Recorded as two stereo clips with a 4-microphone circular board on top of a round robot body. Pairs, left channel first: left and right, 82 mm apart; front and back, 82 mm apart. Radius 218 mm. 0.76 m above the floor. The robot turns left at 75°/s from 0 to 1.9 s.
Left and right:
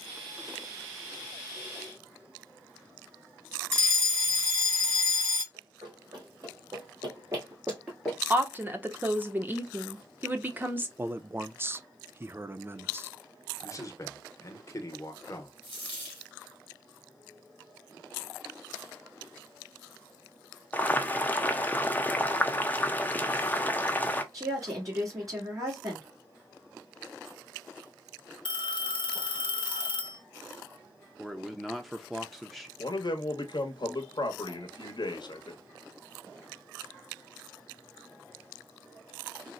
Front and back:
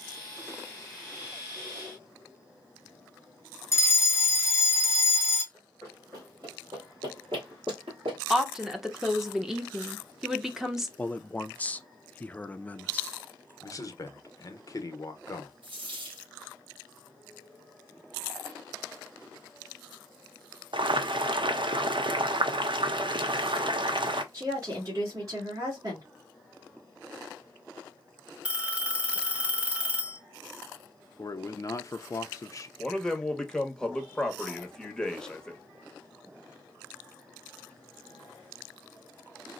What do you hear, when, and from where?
3.7 s a fire alarm: 40° left, 1.6 m
5.5 s running footsteps: 120° right, 2.5 m; by 8.2 s straight behind, 0.9 m
8.3 s a woman speaking: 100° right, 0.9 m
11.0 s a man speaking: 55° right, 0.6 m
13.6 s a man speaking: 45° left, 0.9 m
15.6 s a dropped coin: 155° right, 1.5 m
20.7 s boiling: 160° left, 0.7 m
24.3 s a woman speaking: 135° right, 1.7 m
28.4 s a phone ringing: 105° left, 0.8 m
31.2 s a man speaking: straight ahead, 0.6 m
32.8 s a man speaking: 80° left, 1.0 m